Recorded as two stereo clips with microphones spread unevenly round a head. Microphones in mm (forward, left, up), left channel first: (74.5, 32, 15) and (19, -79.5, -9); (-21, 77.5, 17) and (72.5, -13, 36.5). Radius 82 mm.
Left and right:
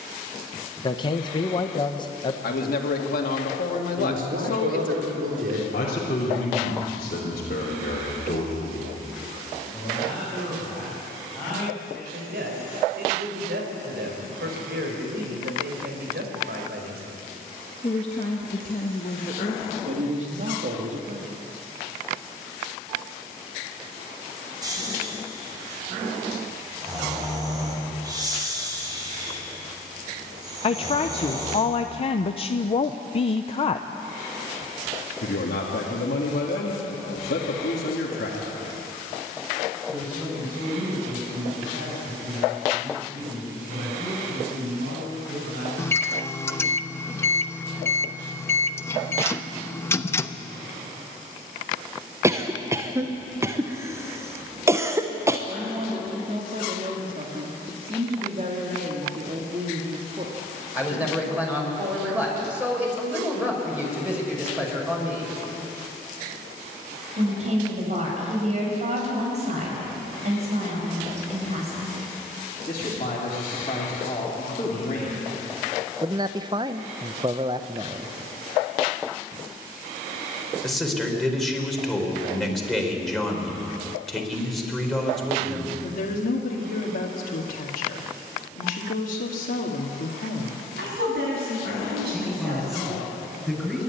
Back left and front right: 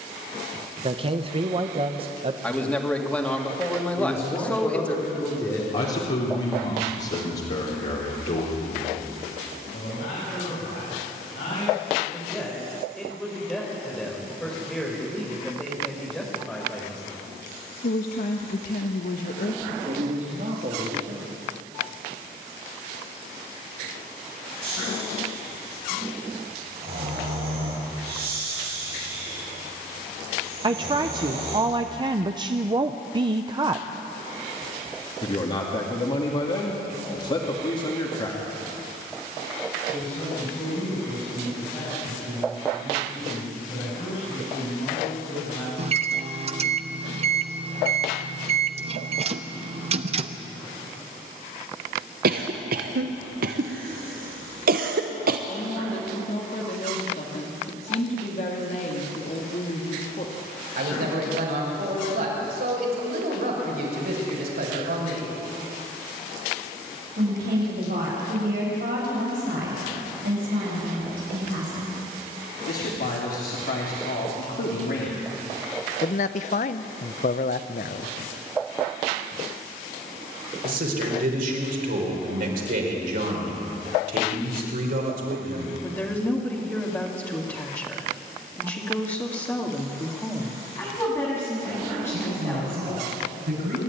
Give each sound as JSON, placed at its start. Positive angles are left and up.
{"t": 0.8, "sound": "a man speaking", "azimuth_deg": 5, "distance_m": 1.3}
{"t": 2.4, "sound": "a man speaking", "azimuth_deg": 55, "distance_m": 2.5}
{"t": 4.0, "sound": "a man speaking", "azimuth_deg": -150, "distance_m": 4.0}
{"t": 5.7, "sound": "a man speaking", "azimuth_deg": 100, "distance_m": 3.0}
{"t": 9.7, "sound": "a man speaking", "azimuth_deg": 145, "distance_m": 8.5}
{"t": 12.1, "sound": "a man speaking", "azimuth_deg": -135, "distance_m": 4.5}
{"t": 17.8, "sound": "a woman speaking", "azimuth_deg": 120, "distance_m": 1.3}
{"t": 19.9, "sound": "a man speaking", "azimuth_deg": -95, "distance_m": 2.0}
{"t": 24.6, "sound": "snoring", "azimuth_deg": -55, "distance_m": 7.0}
{"t": 30.6, "sound": "a woman speaking", "azimuth_deg": 15, "distance_m": 0.8}
{"t": 35.2, "sound": "a man speaking", "azimuth_deg": 80, "distance_m": 2.5}
{"t": 39.9, "sound": "a man speaking", "azimuth_deg": -160, "distance_m": 9.0}
{"t": 45.8, "sound": "a microwave", "azimuth_deg": -5, "distance_m": 0.9}
{"t": 52.2, "sound": "a cough", "azimuth_deg": -55, "distance_m": 1.0}
{"t": 55.5, "sound": "a woman speaking", "azimuth_deg": -175, "distance_m": 2.0}
{"t": 60.8, "sound": "a man speaking", "azimuth_deg": -35, "distance_m": 6.5}
{"t": 67.2, "sound": "a woman speaking", "azimuth_deg": -85, "distance_m": 7.0}
{"t": 72.7, "sound": "a man speaking", "azimuth_deg": 125, "distance_m": 3.0}
{"t": 76.0, "sound": "a man speaking", "azimuth_deg": 175, "distance_m": 0.6}
{"t": 80.6, "sound": "a man speaking", "azimuth_deg": -25, "distance_m": 4.5}
{"t": 85.8, "sound": "a woman speaking", "azimuth_deg": 60, "distance_m": 2.0}
{"t": 90.8, "sound": "a woman speaking", "azimuth_deg": -145, "distance_m": 8.0}
{"t": 92.1, "sound": "a man speaking", "azimuth_deg": -25, "distance_m": 8.5}